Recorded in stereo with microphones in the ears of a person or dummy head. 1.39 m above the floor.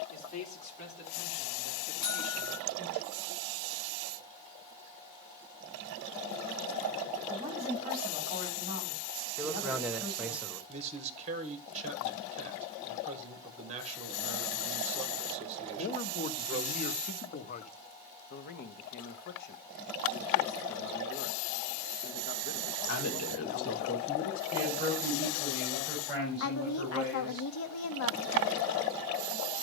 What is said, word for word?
His face expressed attention and expectation. What is impersonal or not? He looked around at his face a little. Missus Carrie Chapman Catt, president of the National American Women's Suffrage Association. More important than mere physical hygiene. The ringing became an affliction. Anecdotes of documents. She had broken equally with her friends and with her ways. I believe I fell immediately in love with her.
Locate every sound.
0.1 s a man speaking: 45° left (ahead or behind), 4.5 m; by 3.0 s 35° left (ahead or behind), 2.5 m
2.0 s a buzzer: 50° left (ahead or behind), 3 m
7.3 s a woman speaking: 15° right (ahead or behind), 4.5 m
9.4 s a man speaking: 15° right (ahead or behind), 0.9 m
10.7 s a man speaking: 30° right (ahead or behind), 1.5 m
15.8 s a man speaking: 35° left (ahead or behind), 1.1 m
18.3 s a man speaking: 45° left (ahead or behind), 0.9 m
22.9 s a man speaking: 75° left (ahead or behind), 2 m
24.5 s a man speaking: centre (ahead or behind), 6 m
26.4 s a woman speaking: 70° left (ahead or behind), 1.5 m